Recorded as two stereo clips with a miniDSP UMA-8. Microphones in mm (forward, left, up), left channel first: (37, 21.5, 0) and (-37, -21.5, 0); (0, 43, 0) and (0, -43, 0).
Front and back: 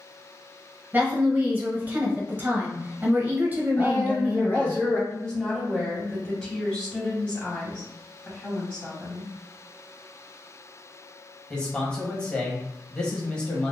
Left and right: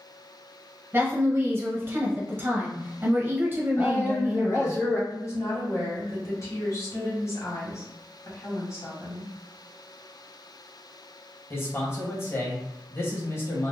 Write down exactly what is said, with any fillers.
Beth and Louise were with Kenneth at the time, and were eager to remain during the interval. Ezra was not aware that the tears stood in his eyes, but Helen saw them. His sponsor would say, "This is Mister Munn."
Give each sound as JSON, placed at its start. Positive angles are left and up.
{"t": 0.9, "sound": "a woman speaking", "azimuth_deg": -110, "distance_m": 1.0}
{"t": 3.8, "sound": "a man speaking", "azimuth_deg": 75, "distance_m": 1.7}
{"t": 5.1, "sound": "a woman speaking", "azimuth_deg": 100, "distance_m": 1.7}
{"t": 11.5, "sound": "a man speaking", "azimuth_deg": 100, "distance_m": 1.2}